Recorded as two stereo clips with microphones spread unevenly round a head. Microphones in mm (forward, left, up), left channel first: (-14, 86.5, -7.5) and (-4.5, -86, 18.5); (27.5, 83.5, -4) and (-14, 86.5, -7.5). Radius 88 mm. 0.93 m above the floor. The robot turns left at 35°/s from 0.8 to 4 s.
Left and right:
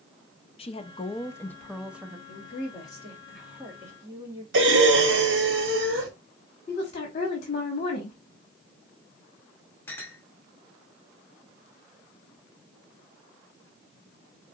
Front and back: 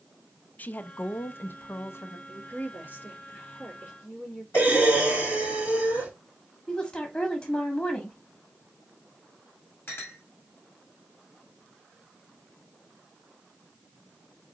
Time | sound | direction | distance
0.6 | a woman speaking | 40° left | 0.7 m
2.3 | a woman speaking | 50° left | 2.0 m
4.5 | breathing | 70° right | 1.5 m
6.7 | a woman speaking | 45° left | 1.5 m
9.9 | a clink | 15° left | 1.4 m